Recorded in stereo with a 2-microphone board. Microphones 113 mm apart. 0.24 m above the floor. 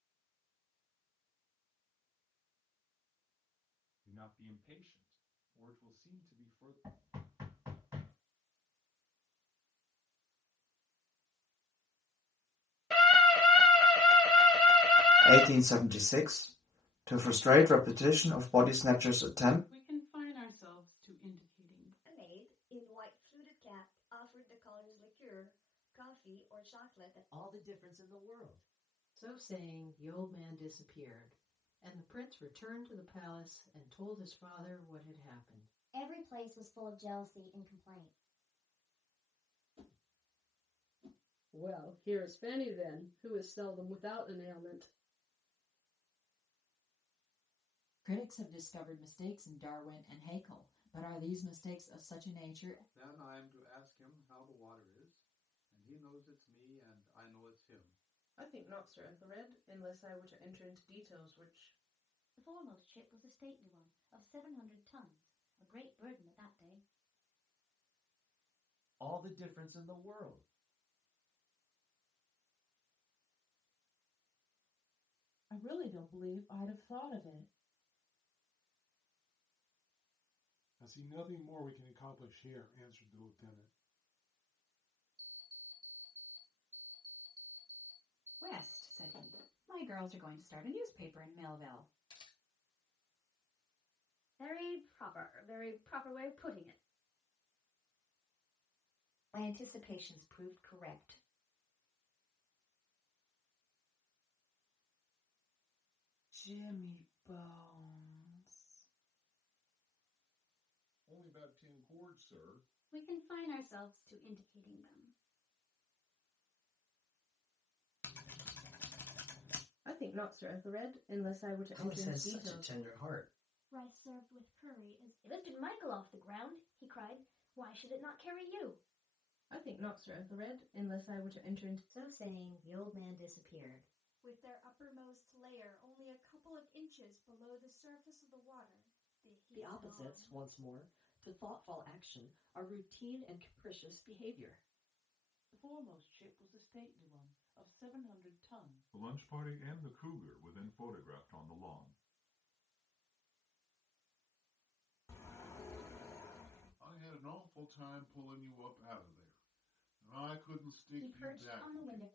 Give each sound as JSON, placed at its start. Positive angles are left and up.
{"t": 4.0, "sound": "a man speaking", "side_deg": 0, "distance_m": 1.2}
{"t": 6.8, "sound": "knocking", "side_deg": -25, "distance_m": 2.0}
{"t": 12.9, "sound": "a scream", "side_deg": 5, "distance_m": 1.0}
{"t": 15.2, "sound": "a man speaking", "side_deg": -30, "distance_m": 1.0}
{"t": 19.7, "sound": "a woman speaking", "side_deg": 10, "distance_m": 1.2}
{"t": 22.1, "sound": "a woman speaking", "side_deg": 15, "distance_m": 0.9}
{"t": 27.3, "sound": "a man speaking", "side_deg": -30, "distance_m": 2.0}
{"t": 29.2, "sound": "a woman speaking", "side_deg": 5, "distance_m": 1.3}
{"t": 35.9, "sound": "a woman speaking", "side_deg": -35, "distance_m": 1.9}
{"t": 39.8, "sound": "a whoosh", "side_deg": -55, "distance_m": 1.1}
{"t": 41.5, "sound": "a woman speaking", "side_deg": -25, "distance_m": 1.2}
{"t": 48.0, "sound": "a woman speaking", "side_deg": 35, "distance_m": 1.1}
{"t": 53.0, "sound": "a man speaking", "side_deg": -5, "distance_m": 1.5}
{"t": 58.4, "sound": "a woman speaking", "side_deg": -30, "distance_m": 1.5}
{"t": 62.4, "sound": "a woman speaking", "side_deg": -10, "distance_m": 0.9}
{"t": 69.0, "sound": "a man speaking", "side_deg": -20, "distance_m": 1.0}
{"t": 75.5, "sound": "a woman speaking", "side_deg": 30, "distance_m": 1.1}
{"t": 80.8, "sound": "a man speaking", "side_deg": 30, "distance_m": 1.1}
{"t": 85.2, "sound": "an alarm clock", "side_deg": -55, "distance_m": 1.4}
{"t": 88.4, "sound": "a woman speaking", "side_deg": -30, "distance_m": 1.3}
{"t": 92.1, "sound": "a camera shutter", "side_deg": 45, "distance_m": 0.9}
{"t": 94.4, "sound": "a woman speaking", "side_deg": 10, "distance_m": 1.1}
{"t": 99.3, "sound": "a woman speaking", "side_deg": 15, "distance_m": 1.2}
{"t": 106.3, "sound": "a woman speaking", "side_deg": 25, "distance_m": 1.0}
{"t": 111.1, "sound": "a man speaking", "side_deg": -20, "distance_m": 1.1}
{"t": 112.9, "sound": "a woman speaking", "side_deg": 15, "distance_m": 1.0}
{"t": 118.0, "sound": "scissors", "side_deg": 15, "distance_m": 0.5}
{"t": 119.8, "sound": "a woman speaking", "side_deg": -25, "distance_m": 1.2}
{"t": 121.7, "sound": "a man speaking", "side_deg": -35, "distance_m": 1.6}
{"t": 123.7, "sound": "a woman speaking", "side_deg": -35, "distance_m": 2.0}
{"t": 125.2, "sound": "a woman speaking", "side_deg": -10, "distance_m": 1.2}
{"t": 129.5, "sound": "a woman speaking", "side_deg": -45, "distance_m": 1.8}
{"t": 131.9, "sound": "a woman speaking", "side_deg": -20, "distance_m": 1.2}
{"t": 134.2, "sound": "a woman speaking", "side_deg": -25, "distance_m": 1.5}
{"t": 139.5, "sound": "a man speaking", "side_deg": -10, "distance_m": 1.1}
{"t": 145.5, "sound": "a woman speaking", "side_deg": -15, "distance_m": 1.1}
{"t": 148.9, "sound": "a man speaking", "side_deg": 20, "distance_m": 1.9}
{"t": 155.1, "sound": "a sliding door", "side_deg": 25, "distance_m": 0.7}
{"t": 156.8, "sound": "a man speaking", "side_deg": -20, "distance_m": 1.8}
{"t": 161.0, "sound": "a woman speaking", "side_deg": -5, "distance_m": 1.7}